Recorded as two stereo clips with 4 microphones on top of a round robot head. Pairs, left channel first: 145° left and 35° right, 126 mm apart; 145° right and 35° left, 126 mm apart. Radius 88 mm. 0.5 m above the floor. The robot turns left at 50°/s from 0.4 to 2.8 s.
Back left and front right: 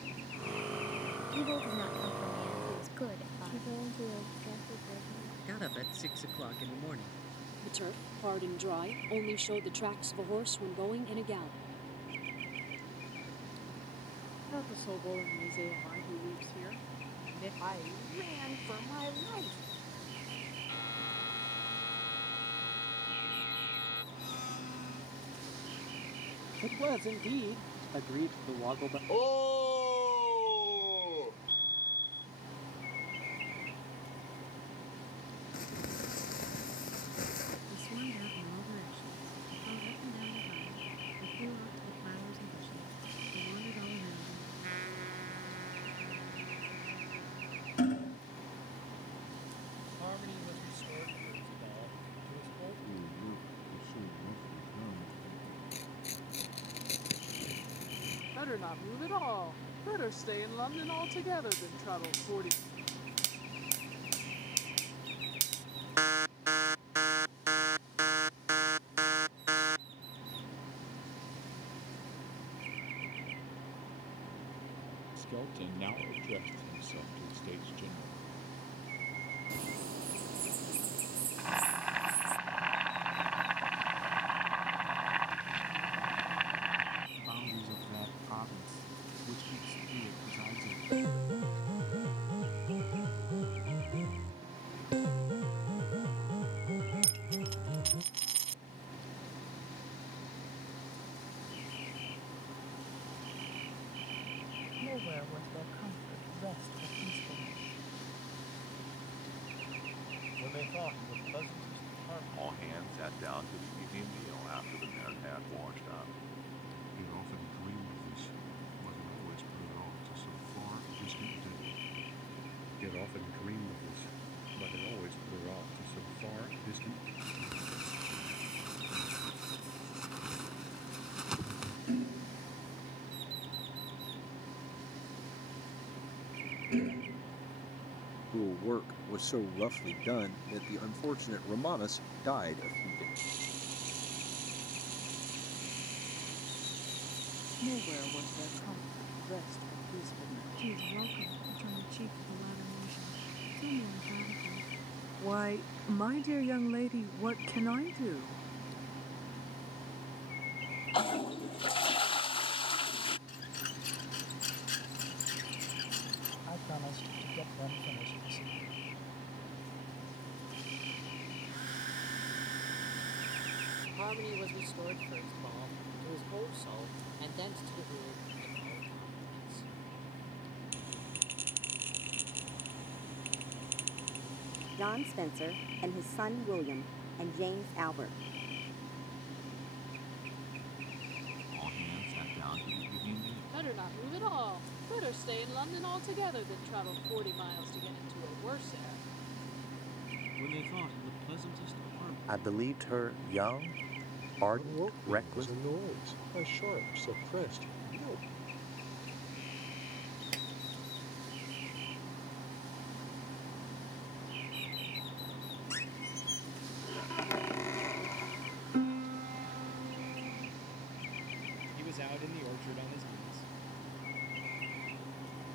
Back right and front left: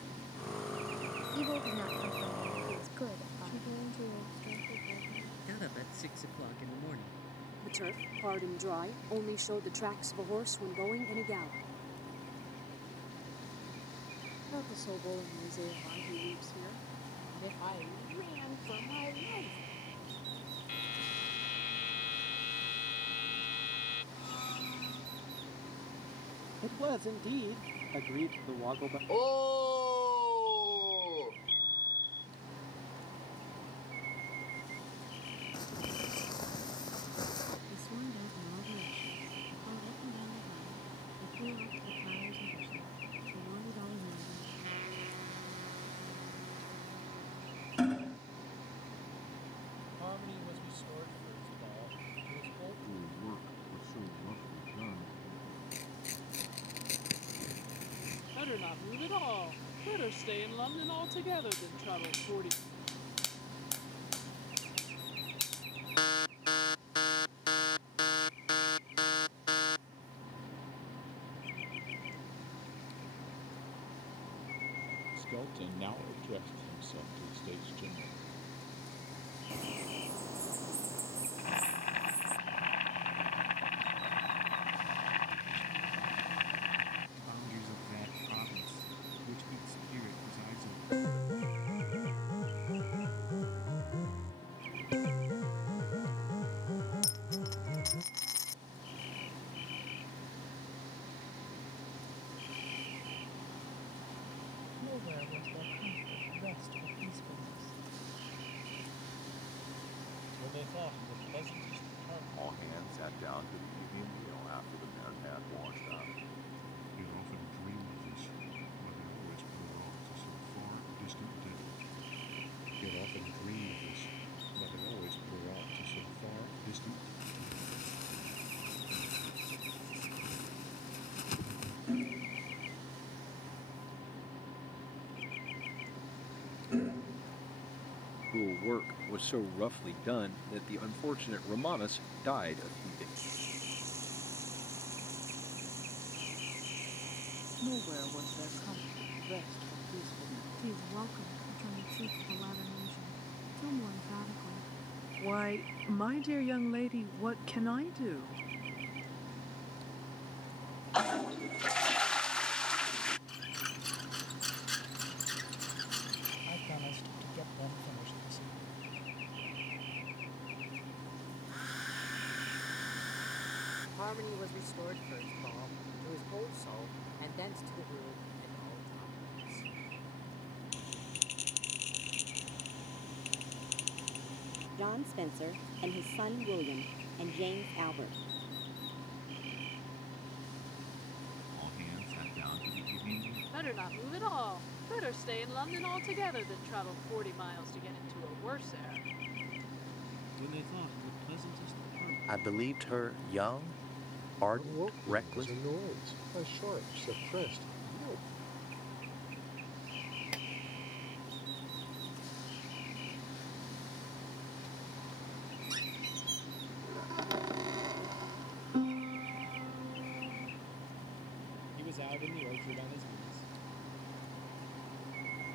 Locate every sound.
1.4 s a woman speaking: 120° left; by 3.8 s 45° left
3.4 s a woman speaking: 135° right
5.5 s a man speaking: 125° right
7.6 s a woman speaking: 20° right
14.5 s a woman speaking: 145° right
17.6 s a woman speaking: 105° right
20.7 s a buzzer: 150° right
24.1 s a blender: 165° left
26.6 s a man speaking: straight ahead
29.1 s a shout: 165° left
30.5 s a fire alarm: 140° right
35.5 s crumpling: 155° left
37.7 s a woman speaking: 15° right
44.6 s a trumpet: 10° right
47.8 s hammering: 125° left
50.0 s a man speaking: 10° right
52.9 s a man speaking: 150° left
55.7 s tearing paper: 175° right
58.4 s a woman speaking: 155° right
61.5 s a pop: 60° right
66.0 s an alarm: 100° right
75.2 s a man speaking: 15° right
79.5 s a bird: 35° right
81.4 s boiling: 115° right
87.2 s a man speaking: 25° left
90.9 s a piano: 85° right
97.0 s a dropped coin: 80° right
104.8 s a woman speaking: 35° left
110.4 s a man speaking: 70° left
112.3 s a man speaking: 110° right
117.0 s a man speaking: 10° left
122.8 s a man speaking: 110° right
127.2 s crumpling: 120° right
131.9 s hammering: 40° right
138.3 s a man speaking: 150° left
143.2 s frying: 35° right
147.6 s a woman speaking: 105° left
150.6 s a woman speaking: 35° right
155.2 s a woman speaking: 35° right
160.9 s a toilet flushing: 135° left
163.3 s a squeak: 125° left
166.5 s a man speaking: 160° right
171.5 s a hair dryer: 55° right
174.0 s a man speaking: 80° right
180.7 s a bell: 110° right
184.8 s a woman speaking: 30° left
191.5 s a man speaking: 15° left
193.5 s a woman speaking: 65° right
200.4 s a man speaking: 10° left
202.3 s a man speaking: 60° right
204.5 s a man speaking: 10° right
210.3 s a clap: 45° right
215.7 s a squeak: 80° left
218.7 s a piano: 10° right
221.8 s a man speaking: 15° right